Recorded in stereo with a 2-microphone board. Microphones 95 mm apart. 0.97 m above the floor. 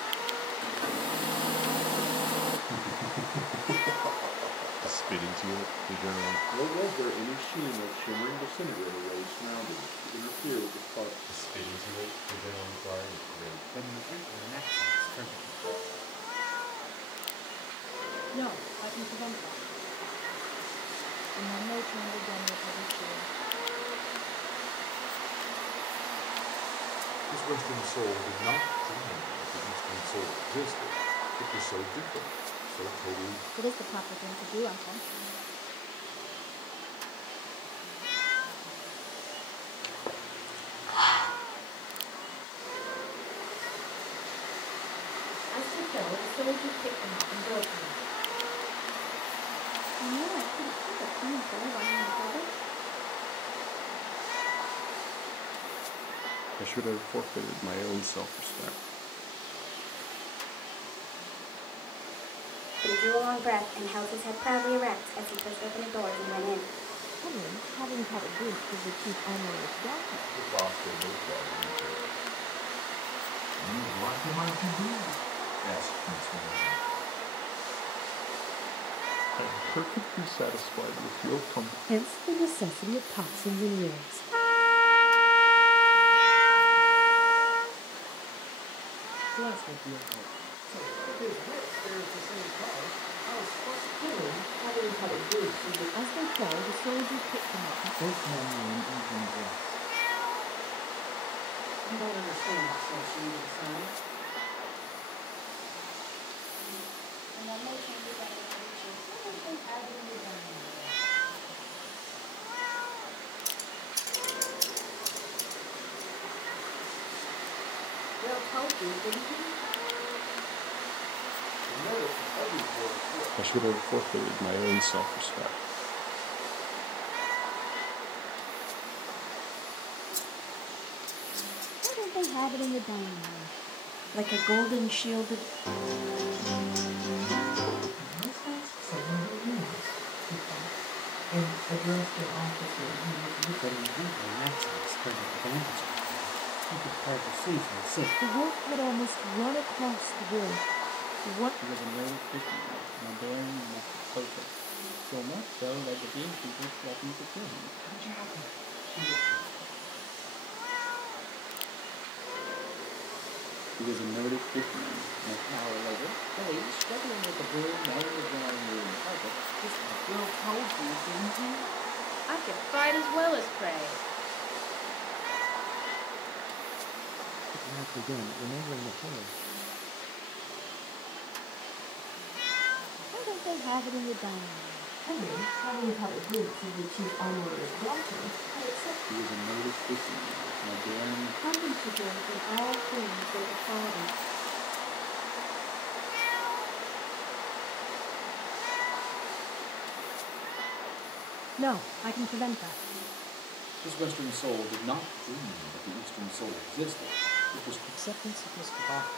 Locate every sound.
0.6 s a hair dryer: 60° right (ahead or behind), 1.4 m
2.7 s laughter: 65° right (ahead or behind), 1.7 m
4.8 s a man speaking: 10° right (ahead or behind), 0.9 m
6.5 s a man speaking: 80° left, 1.8 m
11.3 s a man speaking: 5° left (ahead or behind), 5 m
13.7 s a man speaking: 15° left (ahead or behind), 1.7 m
15.6 s a piano: 55° left (ahead or behind), 4.5 m
18.3 s a woman speaking: 55° left (ahead or behind), 1.9 m
21.4 s a woman speaking: 10° left (ahead or behind), 1.0 m
27.3 s a man speaking: 45° left (ahead or behind), 2.5 m
33.6 s a woman speaking: 50° left (ahead or behind), 1.2 m
39.8 s a pop: 55° left (ahead or behind), 1.7 m
45.5 s a woman speaking: 15° left (ahead or behind), 5.5 m
50.0 s a woman speaking: 25° right (ahead or behind), 2 m
56.6 s a man speaking: 25° left (ahead or behind), 0.8 m
62.8 s a woman speaking: 15° right (ahead or behind), 3 m
67.2 s a woman speaking: 10° right (ahead or behind), 0.7 m
70.3 s a man speaking: 25° right (ahead or behind), 4.5 m
73.6 s a man speaking: 25° left (ahead or behind), 6 m
79.4 s a man speaking: 65° left (ahead or behind), 1.3 m
81.9 s a woman speaking: centre (ahead or behind), 0.8 m
84.3 s a trumpet: 10° left (ahead or behind), 0.9 m
89.4 s a woman speaking: 60° right (ahead or behind), 1.3 m
91.0 s a man speaking: 5° right (ahead or behind), 4 m
94.0 s a woman speaking: 60° right (ahead or behind), 2.5 m
96.0 s a woman speaking: 50° right (ahead or behind), 1.2 m
98.0 s a man speaking: 15° left (ahead or behind), 1.1 m
101.8 s a man speaking: 25° right (ahead or behind), 2.5 m
107.3 s a woman speaking: 65° right (ahead or behind), 2.5 m
109.1 s a woman speaking: 30° left (ahead or behind), 4.5 m
113.5 s scissors: 40° right (ahead or behind), 2.0 m
118.2 s a woman speaking: 10° left (ahead or behind), 2.5 m
121.7 s a man speaking: 75° left (ahead or behind), 2.5 m
123.3 s a man speaking: 65° right (ahead or behind), 0.8 m
130.1 s scissors: 30° right (ahead or behind), 5 m
131.8 s a woman speaking: 45° left (ahead or behind), 0.6 m
134.1 s a woman speaking: 5° left (ahead or behind), 1.8 m
135.7 s a guitar: 10° left (ahead or behind), 4 m
138.0 s a woman speaking: 25° left (ahead or behind), 5 m
143.6 s a man speaking: 60° left (ahead or behind), 1.6 m
148.2 s a woman speaking: 20° left (ahead or behind), 0.7 m
151.6 s a man speaking: 65° right (ahead or behind), 1.3 m
157.8 s a woman speaking: 10° left (ahead or behind), 5.5 m
163.8 s a man speaking: 50° right (ahead or behind), 1.7 m
165.5 s a man speaking: 70° right (ahead or behind), 1.7 m
170.1 s a woman speaking: 20° right (ahead or behind), 1.6 m
172.3 s a woman speaking: centre (ahead or behind), 1.8 m
177.5 s a man speaking: 20° right (ahead or behind), 0.5 m
183.1 s a woman speaking: 50° right (ahead or behind), 0.8 m
185.0 s a woman speaking: 20° left (ahead or behind), 6.5 m
189.1 s a man speaking: 80° right, 1.6 m
191.4 s a woman speaking: 20° left (ahead or behind), 2.5 m
201.6 s a woman speaking: 25° right (ahead or behind), 0.7 m
203.8 s a man speaking: 70° right (ahead or behind), 1.8 m
207.9 s a man speaking: 40° left (ahead or behind), 1.3 m